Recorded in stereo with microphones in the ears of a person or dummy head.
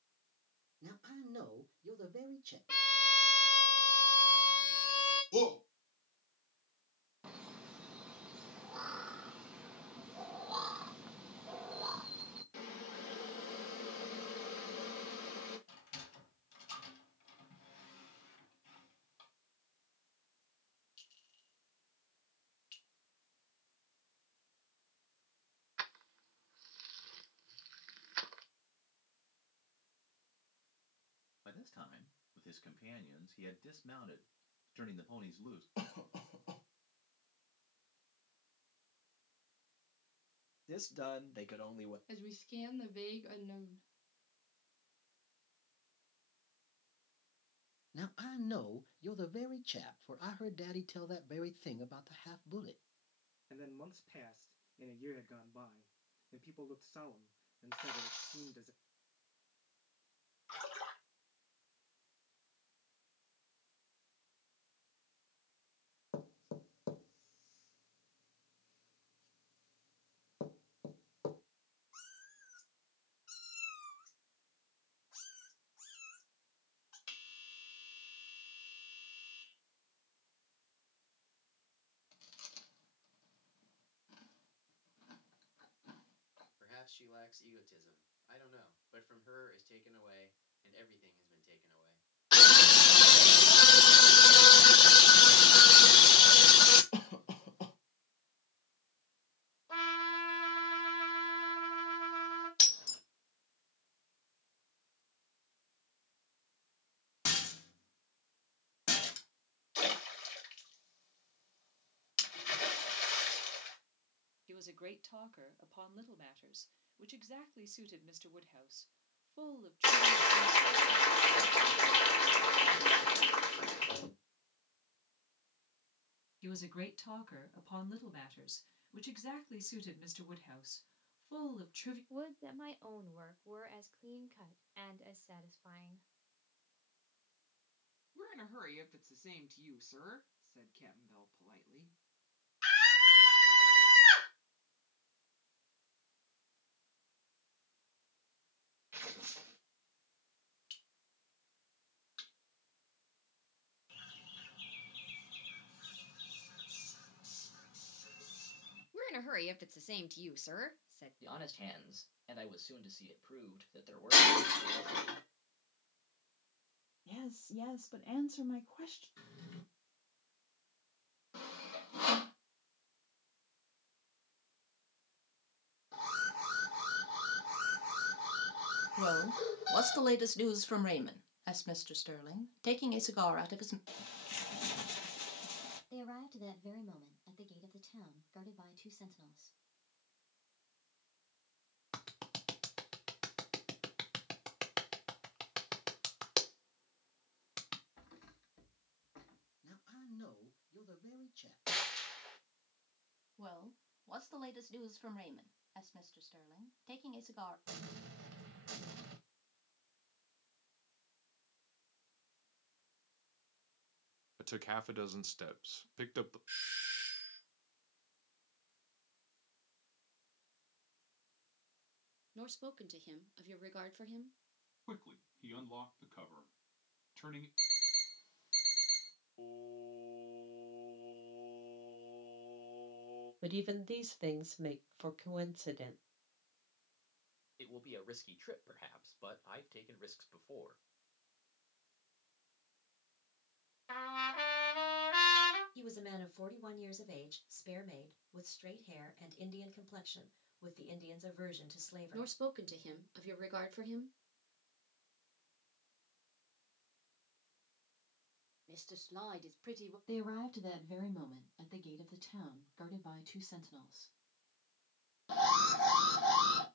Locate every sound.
0.8 s a man speaking: 55° right (ahead or behind), 0.9 m
2.7 s a violin: 15° left (ahead or behind), 1.9 m
5.3 s a shout: 75° left (ahead or behind), 1.9 m
7.2 s laughter: 10° right (ahead or behind), 0.6 m
12.5 s boiling: 45° left (ahead or behind), 1.7 m
15.7 s a sliding door: 70° left (ahead or behind), 2.5 m
21.0 s a clink: 50° left (ahead or behind), 1.8 m
25.8 s keys jangling: 70° right (ahead or behind), 0.6 m
31.4 s a man speaking: 75° left (ahead or behind), 1.3 m
35.8 s a cough: 70° left (ahead or behind), 1.6 m
40.7 s a man speaking: 55° left (ahead or behind), 0.7 m
42.1 s a woman speaking: 40° left (ahead or behind), 1.8 m
47.9 s a man speaking: 35° left (ahead or behind), 0.6 m
53.5 s a man speaking: 10° left (ahead or behind), 2 m
57.7 s a dropped coin: 15° left (ahead or behind), 1.2 m
60.5 s a splash: 30° left (ahead or behind), 2.5 m
66.1 s knocking: 70° left (ahead or behind), 0.6 m
71.9 s a cat meowing: 50° left (ahead or behind), 2 m
77.1 s a bell: 65° left (ahead or behind), 2.5 m
82.1 s chewing: 70° left (ahead or behind), 1.7 m
86.6 s a man speaking: 70° left (ahead or behind), 2.5 m
92.3 s a scream: 25° left (ahead or behind), 0.6 m
96.9 s a cough: 35° left (ahead or behind), 0.9 m
99.7 s a trumpet: 20° left (ahead or behind), 2 m
102.6 s breaking glass: 55° left (ahead or behind), 3 m
107.2 s a rattle: 80° left, 1.8 m
109.8 s a splash: 40° left (ahead or behind), 2.5 m
114.5 s a woman speaking: 45° right (ahead or behind), 0.8 m
119.8 s a clap: 30° left (ahead or behind), 2.5 m
126.4 s a woman speaking: 75° left (ahead or behind), 3 m
132.1 s a woman speaking: 5° right (ahead or behind), 0.6 m
138.2 s a woman speaking: 10° left (ahead or behind), 2.0 m
142.6 s a scream: 75° left (ahead or behind), 3 m
148.9 s tearing paper: 15° right (ahead or behind), 0.6 m
150.7 s a clink: 55° left (ahead or behind), 2.5 m
152.2 s a thud: 65° left (ahead or behind), 2.5 m
153.9 s a bird: 75° left (ahead or behind), 1.4 m
158.9 s a woman speaking: 35° left (ahead or behind), 0.7 m
161.2 s a man speaking: 20° left (ahead or behind), 2.0 m
164.1 s breaking glass: 65° left (ahead or behind), 2.5 m
167.1 s a woman speaking: 40° left (ahead or behind), 0.6 m
169.2 s a drawer: 15° left (ahead or behind), 2.5 m
171.3 s sawing: 60° left (ahead or behind), 2 m
175.9 s an alarm: 55° left (ahead or behind), 2.5 m
179.0 s a woman speaking: 70° left (ahead or behind), 1.2 m
183.9 s a bird: 80° left, 1.3 m
185.9 s a woman speaking: 15° left (ahead or behind), 2 m
191.9 s a clap: 10° left (ahead or behind), 0.6 m
198.0 s a thud: 60° left (ahead or behind), 2.5 m
199.6 s a man speaking: 60° left (ahead or behind), 1.9 m
201.7 s a gunshot: 5° left (ahead or behind), 0.7 m
203.4 s a woman speaking: 5° right (ahead or behind), 1.5 m
207.7 s an explosion: 65° right (ahead or behind), 1.2 m
214.4 s a man speaking: 80° right, 0.5 m
216.5 s a doorbell: 5° right (ahead or behind), 0.9 m
222.3 s a woman speaking: 40° right (ahead or behind), 0.6 m
224.9 s a man speaking: 10° left (ahead or behind), 2.0 m
227.6 s an alarm clock: 30° left (ahead or behind), 0.8 m
229.4 s singing: 65° left (ahead or behind), 1.1 m
233.4 s a woman speaking: 35° right (ahead or behind), 0.6 m
237.6 s a man speaking: 15° left (ahead or behind), 0.9 m
243.9 s a trumpet: 20° left (ahead or behind), 2 m
245.8 s a woman speaking: 70° left (ahead or behind), 2.5 m
252.1 s a woman speaking: 65° right (ahead or behind), 0.8 m
258.7 s a woman speaking: 20° right (ahead or behind), 0.9 m
260.1 s a woman speaking: 20° left (ahead or behind), 2 m
265.3 s an alarm: 55° left (ahead or behind), 1.9 m